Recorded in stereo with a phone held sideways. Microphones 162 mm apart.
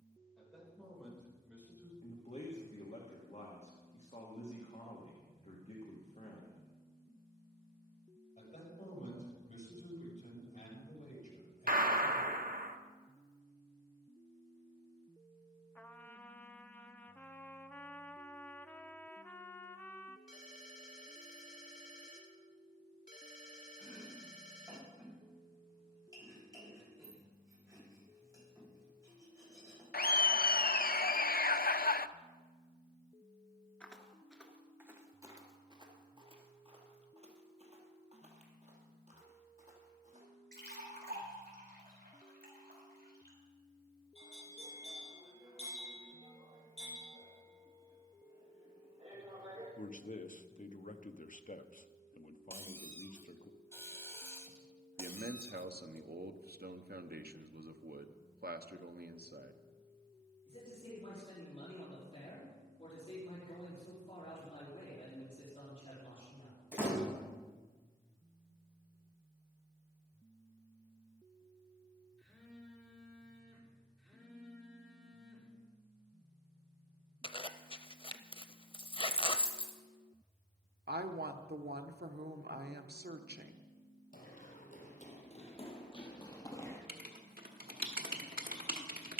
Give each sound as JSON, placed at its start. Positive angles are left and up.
{"t": 0.4, "sound": "a man speaking", "side_deg": 0, "distance_m": 6.5}
{"t": 2.0, "sound": "a man speaking", "side_deg": 40, "distance_m": 1.7}
{"t": 8.4, "sound": "a man speaking", "side_deg": 45, "distance_m": 6.5}
{"t": 11.7, "sound": "a gunshot", "side_deg": -60, "distance_m": 0.9}
{"t": 15.8, "sound": "a trumpet", "side_deg": 10, "distance_m": 0.7}
{"t": 20.3, "sound": "a ringtone", "side_deg": 55, "distance_m": 2.0}
{"t": 23.8, "sound": "chopping", "side_deg": -20, "distance_m": 6.0}
{"t": 29.9, "sound": "laughter", "side_deg": 65, "distance_m": 0.5}
{"t": 33.8, "sound": "footsteps", "side_deg": 5, "distance_m": 1.5}
{"t": 40.5, "sound": "a splash", "side_deg": -85, "distance_m": 4.5}
{"t": 44.1, "sound": "a bell", "side_deg": -40, "distance_m": 8.5}
{"t": 49.8, "sound": "a man speaking", "side_deg": 55, "distance_m": 0.8}
{"t": 52.5, "sound": "a squeak", "side_deg": 15, "distance_m": 1.5}
{"t": 55.0, "sound": "a man speaking", "side_deg": -70, "distance_m": 0.8}
{"t": 60.5, "sound": "a man speaking", "side_deg": 35, "distance_m": 4.5}
{"t": 66.7, "sound": "a door slam", "side_deg": -15, "distance_m": 6.5}
{"t": 72.2, "sound": "a phone buzzing", "side_deg": 0, "distance_m": 3.5}
{"t": 77.2, "sound": "a zipper", "side_deg": 35, "distance_m": 0.6}
{"t": 78.7, "sound": "a dropped coin", "side_deg": 35, "distance_m": 1.6}
{"t": 80.9, "sound": "a woman speaking", "side_deg": -80, "distance_m": 0.9}
{"t": 84.1, "sound": "running footsteps", "side_deg": 60, "distance_m": 3.0}
{"t": 86.9, "sound": "writing", "side_deg": -65, "distance_m": 1.7}